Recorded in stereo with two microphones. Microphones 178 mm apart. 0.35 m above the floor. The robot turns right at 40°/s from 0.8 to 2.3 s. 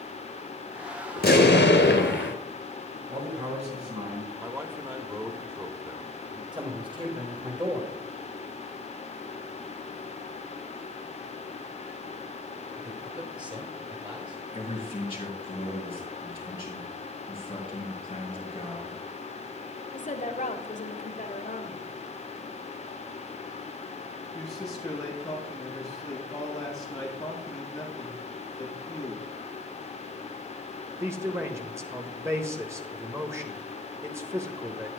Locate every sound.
1.2 s an explosion: 55° left, 1.3 m; by 2.4 s 105° left, 1.3 m
3.1 s a man speaking: 35° right (ahead or behind), 3.5 m
4.4 s a man speaking: 15° right (ahead or behind), 0.9 m
6.5 s a man speaking: 25° right (ahead or behind), 1.5 m
12.8 s a man speaking: 25° right (ahead or behind), 1.4 m
14.5 s a man speaking: 30° left (ahead or behind), 3 m
19.9 s a woman speaking: 45° left (ahead or behind), 1.2 m
24.3 s a man speaking: centre (ahead or behind), 5.5 m
31.0 s a man speaking: 15° right (ahead or behind), 1.3 m